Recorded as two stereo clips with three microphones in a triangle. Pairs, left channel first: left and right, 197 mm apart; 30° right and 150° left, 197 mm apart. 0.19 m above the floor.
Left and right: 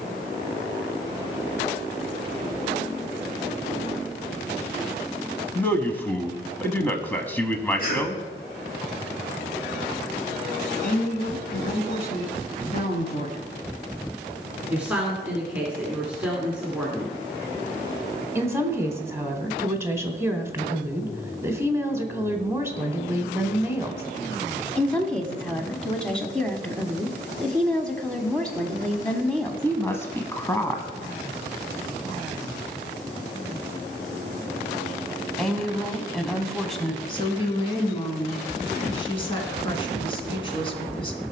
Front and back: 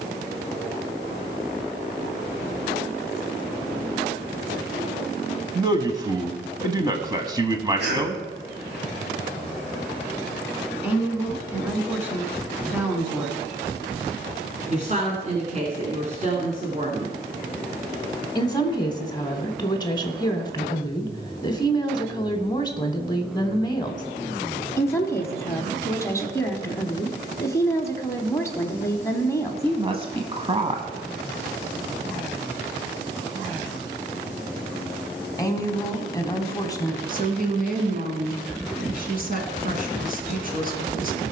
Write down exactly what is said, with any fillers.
No, you fool. I do not class you with myself. Your silence indicates that you are still insubordinate. In some cases, however, to which I shall hereafter allude, the females are colored more splendidly than the males. In some cases, however, to which I shall hereafter allude, the females are colored more splendidly than the males. He must be cropped. Amiable and unfortunate, so he lay in moan, and she sat crushed and speechless with his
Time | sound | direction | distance
5.5 | a man speaking | 155° left | 1.1 m
7.8 | a cough | 125° left | 4 m
10.8 | a woman speaking | 70° left | 2.5 m
14.7 | a woman speaking | 170° right | 2 m
18.4 | a woman speaking | 35° right | 1.0 m
24.8 | a woman speaking | 15° left | 1.0 m
29.6 | a woman speaking | 150° left | 1.0 m
35.4 | a woman speaking | 5° left | 1.5 m
37.1 | a woman speaking | 140° left | 2 m